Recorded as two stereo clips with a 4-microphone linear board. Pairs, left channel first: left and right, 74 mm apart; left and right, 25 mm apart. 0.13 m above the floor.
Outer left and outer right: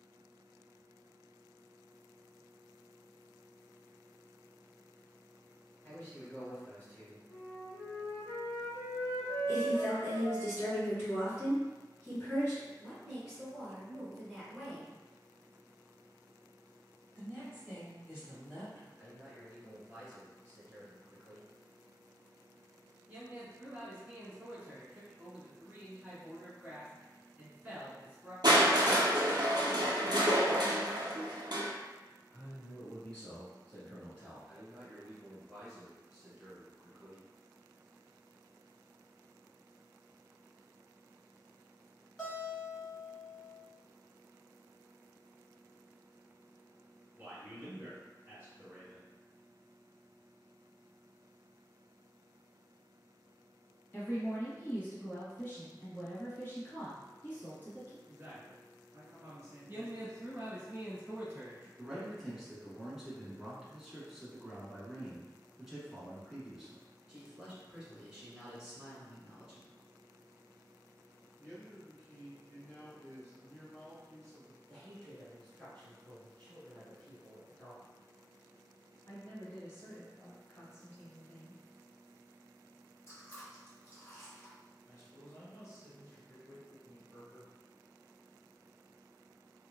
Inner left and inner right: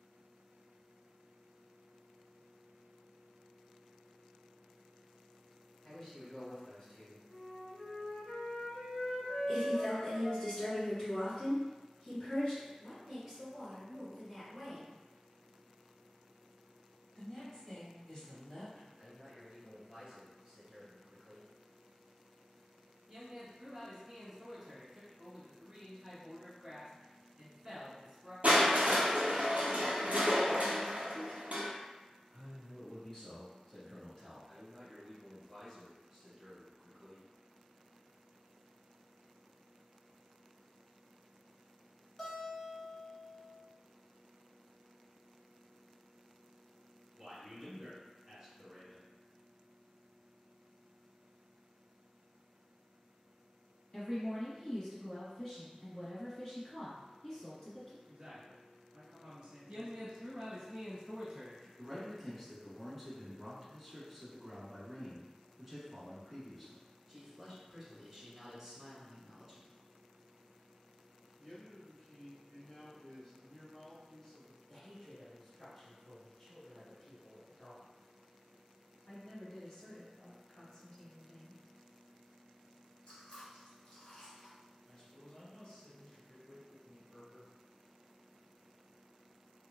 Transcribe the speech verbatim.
I wish he would go with us too. If he felt that he was disturbing her too often, he purged. What makes the water move in that way? The next thing is the lever. I thought your legal advisor said very quickly. Young man threw out his hands towards her, tripped over the three-inch-high border of grass, and fell as rough. I knew it would be so, said Colonel Tell. I'm not your legal advisor, said Dirk quickly. Why you linger? Asked the raven. Every morning he used to go out fishing, and whatever fish he caught, he sold to the king. Exactly. I come on the same. The young man threw out his hands towards her. The writer thinks that the worms had been brought to the surface of the ground by rain, which had fallen previously. She flushed prettily as she nodded, smiling acknowledgement. The end of the key, and now is a mere mouthpiece of the hatred of instruction for the children of the people of the dog. I never did assert it about Constantine and Dane. I suppose I must sit and you could wait with me, Berger.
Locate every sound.
5.8 s a man speaking: 25° left (ahead or behind), 1.6 m
7.3 s a flute: 60° left (ahead or behind), 0.8 m
9.5 s a woman speaking: 35° left (ahead or behind), 1.9 m
12.8 s a woman speaking: 5° right (ahead or behind), 1.8 m
17.1 s a woman speaking: 25° left (ahead or behind), 1.8 m
19.0 s a man speaking: 30° right (ahead or behind), 1.6 m
23.1 s a man speaking: 15° right (ahead or behind), 1.2 m
28.4 s crushing: 70° right (ahead or behind), 0.7 m
32.3 s a man speaking: 15° left (ahead or behind), 1.4 m
34.5 s a man speaking: 10° right (ahead or behind), 1.7 m
42.2 s a guitar: 15° left (ahead or behind), 0.9 m
47.2 s a man speaking: 25° right (ahead or behind), 1.5 m
53.9 s a woman speaking: 30° left (ahead or behind), 1.4 m
58.0 s a woman speaking: 25° right (ahead or behind), 1.3 m
59.7 s a man speaking: 20° right (ahead or behind), 1.7 m
61.8 s a man speaking: 5° right (ahead or behind), 1.1 m
67.1 s a man speaking: 10° right (ahead or behind), 1.3 m
71.4 s a man speaking: 25° left (ahead or behind), 1.6 m
74.7 s a woman speaking: 15° left (ahead or behind), 1.3 m
79.1 s a woman speaking: 30° left (ahead or behind), 1.8 m
83.1 s chewing: 25° left (ahead or behind), 1.5 m
84.9 s a man speaking: 35° left (ahead or behind), 1.9 m